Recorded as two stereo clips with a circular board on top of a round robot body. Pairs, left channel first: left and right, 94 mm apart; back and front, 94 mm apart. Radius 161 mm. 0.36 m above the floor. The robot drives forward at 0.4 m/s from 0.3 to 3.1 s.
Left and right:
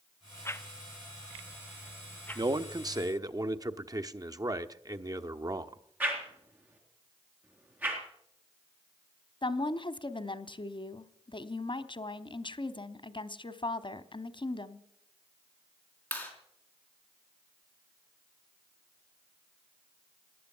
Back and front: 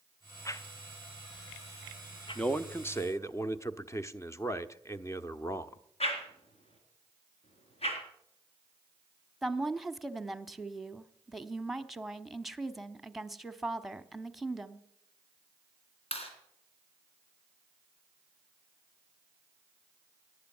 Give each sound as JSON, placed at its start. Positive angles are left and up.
{"t": 0.5, "sound": "a whoosh", "azimuth_deg": 140, "distance_m": 1.1}
{"t": 2.4, "sound": "a man speaking", "azimuth_deg": -110, "distance_m": 1.0}
{"t": 6.0, "sound": "a whoosh", "azimuth_deg": -160, "distance_m": 3.5}
{"t": 9.4, "sound": "a woman speaking", "azimuth_deg": 85, "distance_m": 1.2}
{"t": 16.1, "sound": "a clap", "azimuth_deg": 165, "distance_m": 4.0}